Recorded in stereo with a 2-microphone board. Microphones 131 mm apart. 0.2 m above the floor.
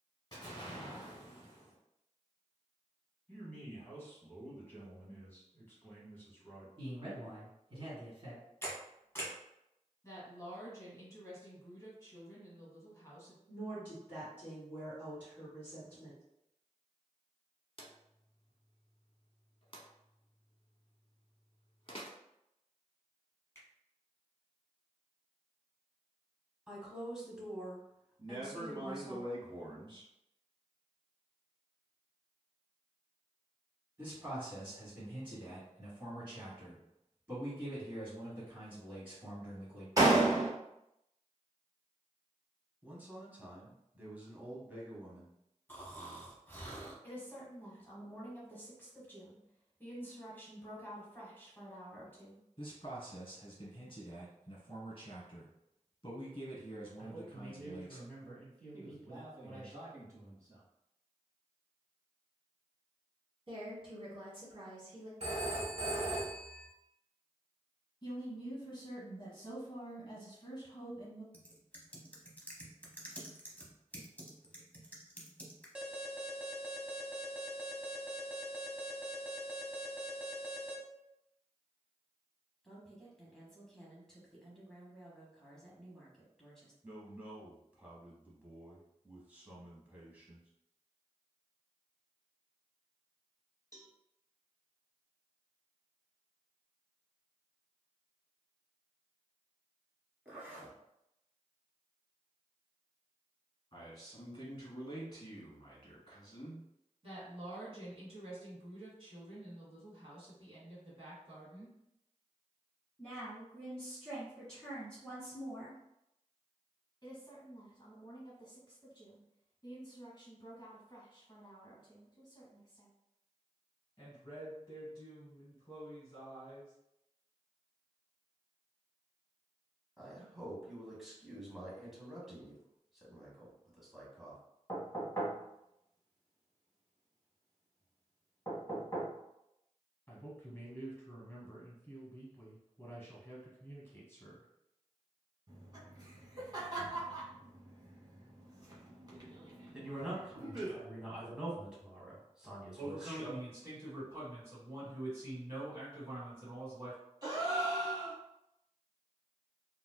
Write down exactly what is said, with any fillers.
Being red wine, it had the effect. Nor did that day wear out her resentment. I closed the door. Never mind the leghorns. This process has been hinted at in a former chapter, but we give it here as one of the kinds of lakes formed during the glaciation. Once on a time, there was an old beggar woman. It is certain that, on the morning of the sixth of June, the insurrection broke out afresh for an hour or two. This process has been hinted at in a former chapter, but we give it here as one I of the kinds of lakes. Remember and feel he was laughing and talking to himself. There, to her glad surprise, he looked. He only knew for certain that so far as his first hope and Tom Pickett and Ansel Cannon took the Underground Railroad cars at Newmarket, Dorchester. No, no, pouted the boy with some impatience. I have something to relate to you, my dear cousin. That large and interesting brood of children in the little house at the end of the back garden? Now Grim's strength returns once more. It is certain that, on the morning of the sixth of June, the insurrection broke out afresh for an hour or two, to a certain extent. And read their doom in Chloe's eyes. I hope you will excuse my interrupting you, said Michael, with a slight cough. I hope you may live to remember and feel deeply what I shall have to communicate, sir. Then you are not coming to Irina Ivanovna tomorrow, Sonia's voice showed. Overcoming the instinctive repugnance of one who had seen no act of violence in all his life.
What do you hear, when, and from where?
0.3 s an explosion: 35° left (ahead or behind), 1.1 m
3.3 s a man speaking: 15° left (ahead or behind), 1.5 m
6.8 s a man speaking: 40° right (ahead or behind), 2.0 m
8.6 s a camera shutter: 20° left (ahead or behind), 1.2 m
10.0 s a woman speaking: 25° left (ahead or behind), 1.4 m
13.5 s a woman speaking: 15° right (ahead or behind), 1.8 m
17.8 s a drawer: 45° left (ahead or behind), 0.6 m
23.6 s a finger snap: 20° left (ahead or behind), 1.2 m
26.7 s a woman speaking: 5° right (ahead or behind), 1.0 m
28.2 s a man speaking: 40° right (ahead or behind), 1.2 m
34.0 s a man speaking: 15° right (ahead or behind), 1.6 m
40.0 s a door slam: 30° right (ahead or behind), 1.8 m
42.8 s a man speaking: 15° right (ahead or behind), 1.0 m
45.7 s snoring: 15° left (ahead or behind), 1.0 m
47.0 s a woman speaking: 15° left (ahead or behind), 1.0 m
52.6 s a man speaking: 45° left (ahead or behind), 1.4 m
57.0 s a man speaking: 10° left (ahead or behind), 1.6 m
58.7 s a man speaking: 30° right (ahead or behind), 1.3 m
63.5 s a woman speaking: 45° right (ahead or behind), 1.7 m
65.2 s a phone ringing: 50° right (ahead or behind), 1.6 m
68.0 s a woman speaking: 35° left (ahead or behind), 1.3 m
71.3 s typing on a keyboard: 10° left (ahead or behind), 0.7 m
75.8 s an alarm: 10° right (ahead or behind), 0.8 m
82.6 s a woman speaking: 5° left (ahead or behind), 1.1 m
86.8 s a man speaking: 10° right (ahead or behind), 1.0 m
93.7 s a cowbell: 30° right (ahead or behind), 0.6 m
100.2 s a zipper: 15° right (ahead or behind), 1.6 m
103.7 s a man speaking: 35° left (ahead or behind), 1.9 m
107.0 s a woman speaking: 45° right (ahead or behind), 1.9 m
113.0 s a woman speaking: 5° left (ahead or behind), 1.4 m
117.0 s a woman speaking: 25° left (ahead or behind), 1.4 m
124.0 s a woman speaking: 30° left (ahead or behind), 1.3 m
130.0 s a man speaking: centre (ahead or behind), 1.2 m
134.7 s knocking: 25° left (ahead or behind), 1.5 m
140.1 s a man speaking: 20° left (ahead or behind), 1.2 m
145.5 s laughter: 30° right (ahead or behind), 1.5 m
149.7 s a man speaking: 5° right (ahead or behind), 1.5 m
152.8 s a man speaking: 25° right (ahead or behind), 1.7 m
157.2 s a gasp: 30° right (ahead or behind), 1.6 m